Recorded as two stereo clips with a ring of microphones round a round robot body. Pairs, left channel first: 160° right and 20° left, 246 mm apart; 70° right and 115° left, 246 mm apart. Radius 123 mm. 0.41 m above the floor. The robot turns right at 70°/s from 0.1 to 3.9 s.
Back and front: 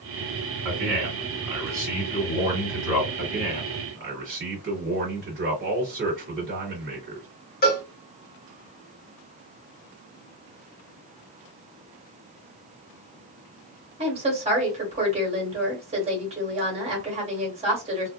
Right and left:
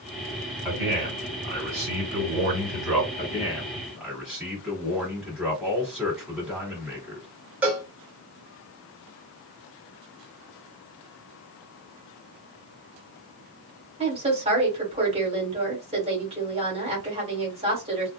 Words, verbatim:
Again, I received a warning to drop again. I received a warning to drop all search for the diamond makers. I am so sorry for poor dear Lindor, said Lady Juliana, after having exhausted her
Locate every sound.
0.7 s a man speaking: 35° left, 1.9 m; by 3.1 s 155° right, 1.9 m
3.2 s a man speaking: 30° right, 1.7 m; by 7.3 s 25° left, 1.7 m
7.6 s a cowbell: 165° right, 1.0 m
14.0 s a woman speaking: 65° left, 1.5 m